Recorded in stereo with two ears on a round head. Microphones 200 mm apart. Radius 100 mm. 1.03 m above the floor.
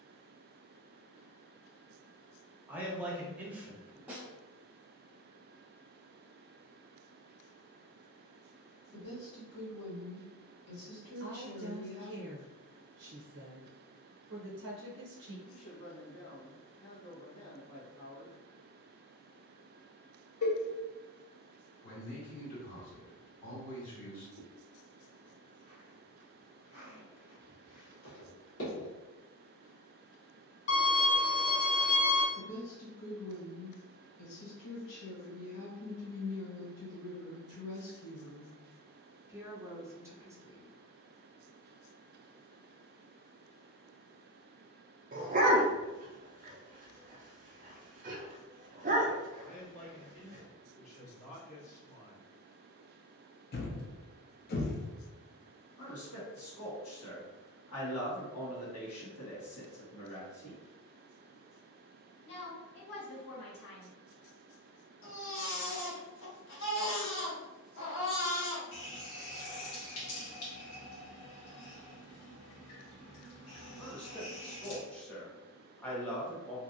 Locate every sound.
2.7 s a man speaking: 5° right (ahead or behind), 0.9 m
4.1 s a snare drum: 5° right (ahead or behind), 1.0 m
8.9 s a woman speaking: 45° left (ahead or behind), 1.7 m
11.2 s a woman speaking: 50° right (ahead or behind), 0.6 m
15.5 s a man speaking: 65° left (ahead or behind), 1.2 m
20.4 s a cowbell: 75° left (ahead or behind), 1.4 m
21.8 s a man speaking: 35° left (ahead or behind), 2.0 m
24.4 s a zipper: 65° left (ahead or behind), 1.4 m
30.7 s a violin: 35° left (ahead or behind), 0.8 m
32.4 s a woman speaking: 65° left (ahead or behind), 0.9 m
39.3 s a woman speaking: 15° right (ahead or behind), 0.6 m
45.1 s a dog barking: 35° right (ahead or behind), 0.6 m
49.4 s a man speaking: 30° left (ahead or behind), 1.3 m
53.5 s a thud: 45° left (ahead or behind), 0.6 m
55.8 s a man speaking: 70° left (ahead or behind), 1.6 m
62.2 s a woman speaking: 50° left (ahead or behind), 1.8 m
65.0 s a baby crying: 60° left (ahead or behind), 1.1 m
68.7 s a running tap: 75° left (ahead or behind), 1.3 m
73.8 s a man speaking: 5° left (ahead or behind), 1.1 m